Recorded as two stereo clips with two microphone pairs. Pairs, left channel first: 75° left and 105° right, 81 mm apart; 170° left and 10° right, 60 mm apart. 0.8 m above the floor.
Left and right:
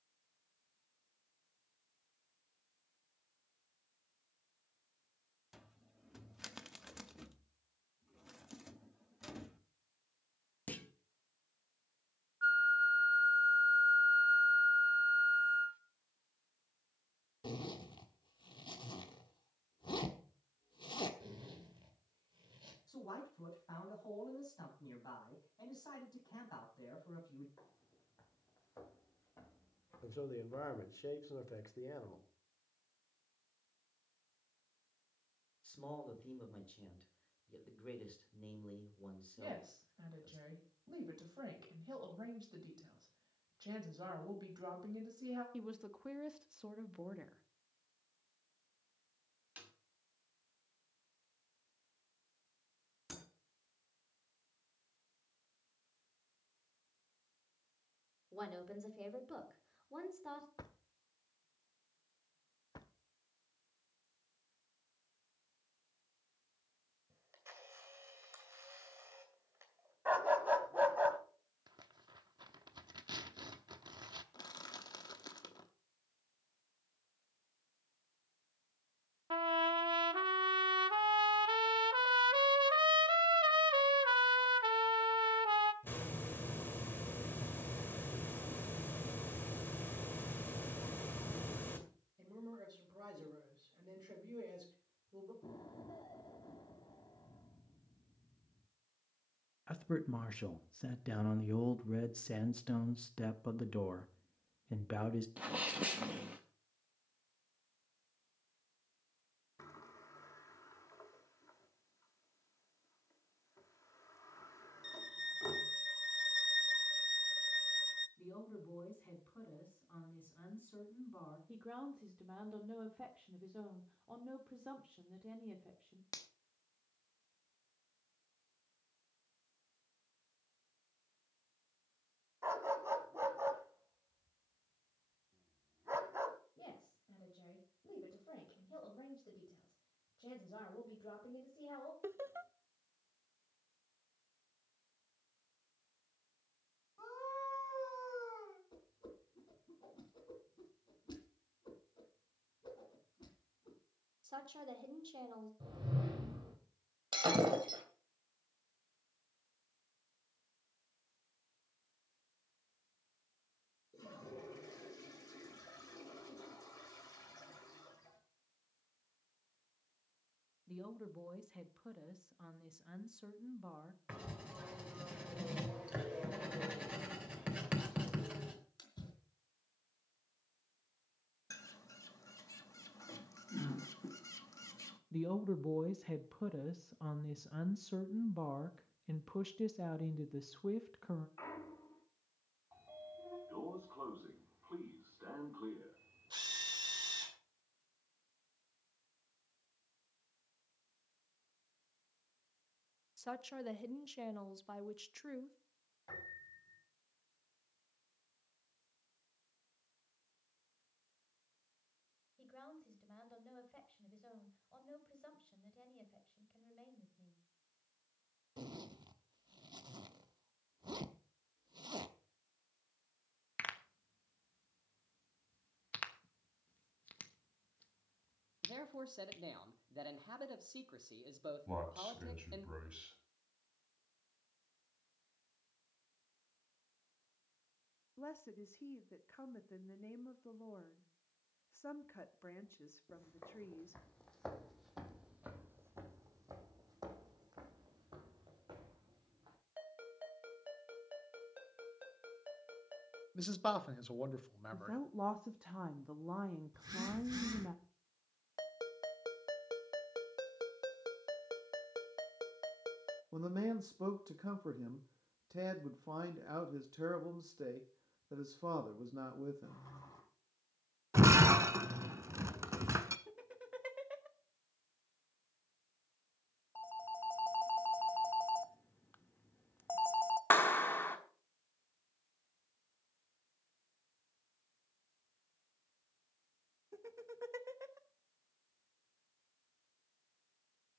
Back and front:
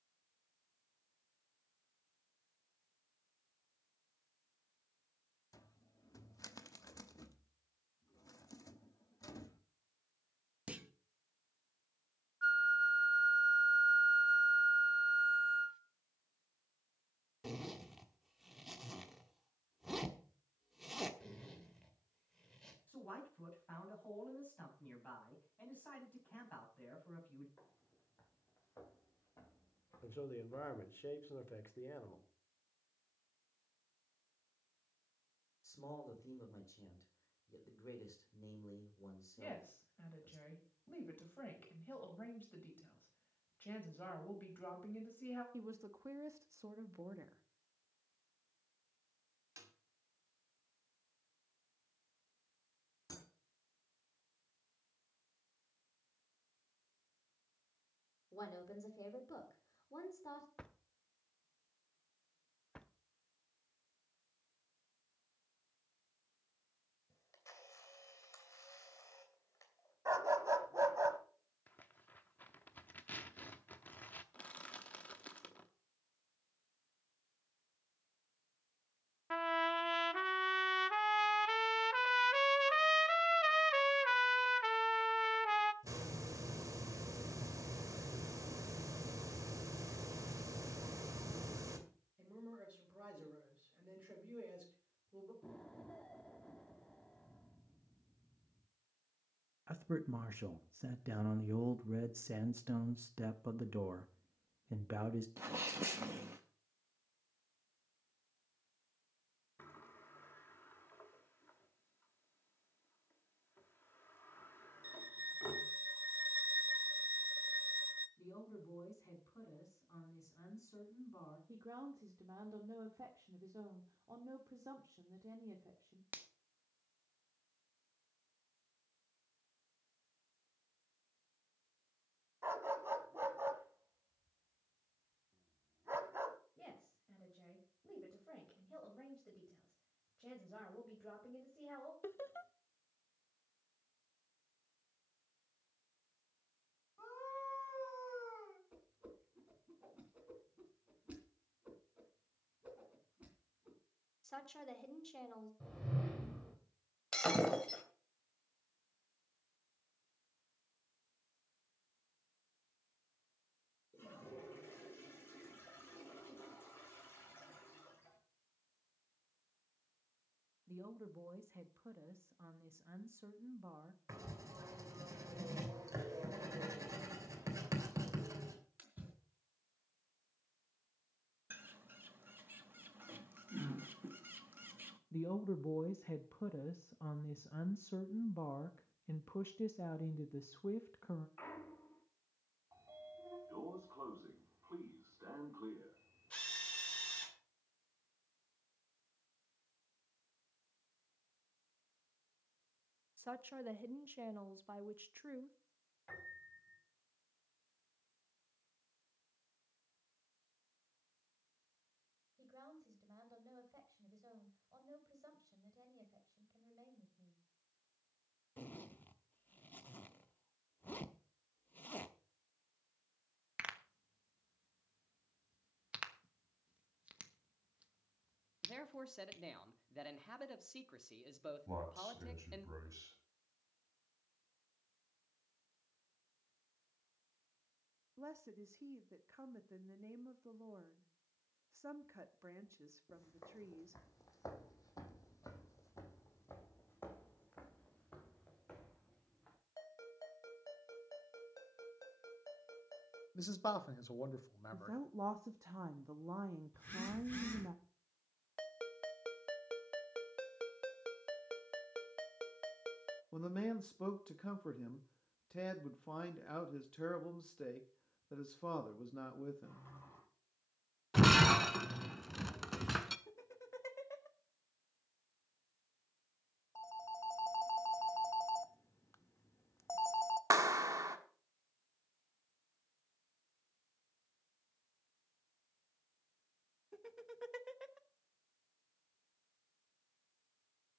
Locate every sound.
5.5 s a cupboard door: 170° left, 0.9 m
10.7 s a clunk: 30° left, 0.9 m
12.4 s a flute: 65° right, 0.6 m
17.4 s a zipper: 75° left, 1.5 m
21.2 s a zipper: 110° right, 3.5 m
22.9 s a man speaking: 110° left, 6 m
27.6 s footsteps: 125° left, 6 m; by 30.8 s 140° left, 6 m
30.0 s a man speaking: 125° left, 1.9 m
35.6 s a man speaking: 150° left, 3.5 m
39.4 s a woman speaking: 130° right, 5 m
45.5 s a woman speaking: 25° right, 1.3 m
49.6 s a snare drum: 35° right, 2.5 m
53.1 s breaking glass: 165° left, 4.5 m
58.3 s a woman speaking: 175° left, 3 m
60.6 s a drawer: 95° left, 0.6 m
67.1 s a camera shutter: 160° right, 2.5 m
70.0 s a dog barking: 35° right, 1.6 m
71.7 s tearing paper: 130° right, 0.9 m
74.3 s crushing: 105° left, 1.1 m
79.3 s a trumpet: 95° right, 0.7 m
85.8 s a hiss: 10° left, 2.5 m
92.2 s a man speaking: 75° right, 5 m
95.4 s an explosion: 95° left, 1.6 m
99.7 s a man speaking: 5° left, 0.7 m
105.4 s a sneeze: 35° right, 0.8 m
109.6 s a sliding door: 125° left, 1.5 m
114.8 s a violin: 25° right, 0.7 m
118.2 s a woman speaking: 145° left, 6 m
121.5 s a woman speaking: 25° right, 1.7 m
126.1 s a finger snap: 45° left, 0.9 m
132.4 s a dog barking: 50° right, 1.4 m
136.6 s a woman speaking: 90° left, 4 m
142.0 s laughter: 155° right, 0.5 m
147.0 s a scream: 125° left, 7.5 m
148.7 s a whoosh: 60° left, 3 m
154.2 s a woman speaking: 105° right, 2.5 m
155.6 s a whoosh: 105° right, 4 m
157.1 s breaking glass: 110° right, 2.5 m
163.9 s a toilet flushing: 120° left, 7 m
170.7 s a woman speaking: 25° right, 1.4 m
174.1 s writing: 30° right, 3 m
178.8 s a splash: 55° left, 4.5 m
181.5 s a bird: 40° left, 1.3 m
185.1 s a woman speaking: 170° left, 0.8 m
191.4 s a clunk: 125° left, 1.6 m
192.7 s a sliding door: 45° right, 2.5 m
196.3 s a drill: 120° right, 4 m
203.2 s a woman speaking: 15° right, 0.8 m
206.1 s a piano: 110° left, 7 m
212.4 s a woman speaking: straight ahead, 3.5 m
218.6 s a zipper: 130° right, 0.7 m
223.6 s a pop: 35° left, 1.1 m
228.6 s a man speaking: 90° right, 1.4 m
231.7 s a man speaking: 25° right, 4.5 m
238.2 s a woman speaking: 20° left, 1.3 m
243.1 s footsteps: 135° left, 3 m; by 249.6 s 115° right, 4.5 m
249.8 s a ringtone: 175° right, 2.5 m
253.3 s a man speaking: 160° left, 1.0 m
254.7 s a woman speaking: 30° right, 0.9 m
256.7 s a phone buzzing: 130° right, 3 m
258.6 s a ringtone: 100° left, 0.6 m
263.3 s a man speaking: 120° right, 0.9 m
269.6 s a sliding door: 120° left, 7.5 m
271.1 s breaking glass: 95° right, 0.8 m
273.3 s laughter: 175° right, 1.9 m
276.8 s a phone ringing: 140° left, 0.6 m
280.5 s a clap: 15° left, 1.4 m
286.9 s laughter: 80° right, 1.1 m